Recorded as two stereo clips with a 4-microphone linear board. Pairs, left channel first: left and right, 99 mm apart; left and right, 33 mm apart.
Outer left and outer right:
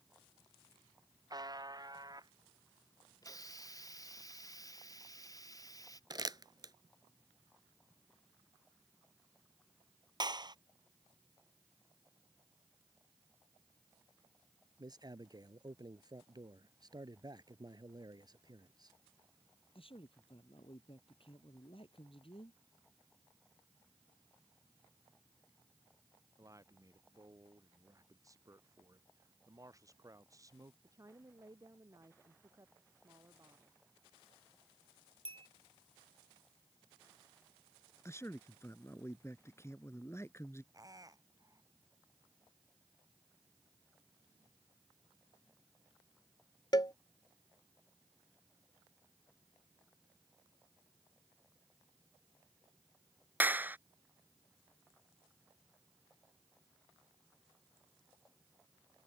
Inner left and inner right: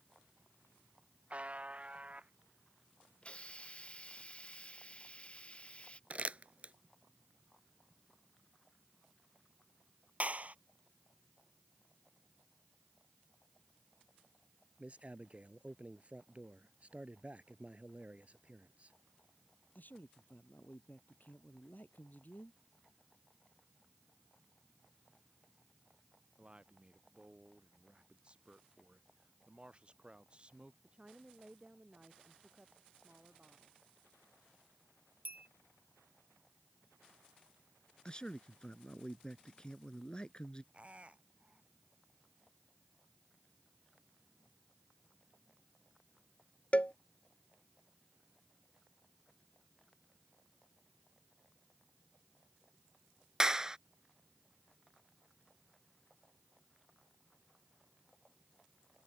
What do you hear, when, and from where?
1.3 s a buzzer: 40° right (ahead or behind)
3.2 s a hiss: 35° left (ahead or behind)
6.1 s crumpling: 45° right (ahead or behind)
10.2 s a clap: 45° right (ahead or behind)
14.8 s a man speaking: 45° right (ahead or behind)
19.8 s a man speaking: 65° left (ahead or behind)
26.4 s a man speaking: 35° right (ahead or behind)
30.8 s a woman speaking: 35° right (ahead or behind)
35.2 s a bell: 65° right (ahead or behind)
38.0 s a man speaking: 30° left (ahead or behind)
40.7 s a squeak: 35° right (ahead or behind)
46.7 s a cowbell: 45° left (ahead or behind)
53.4 s a clap: 20° right (ahead or behind)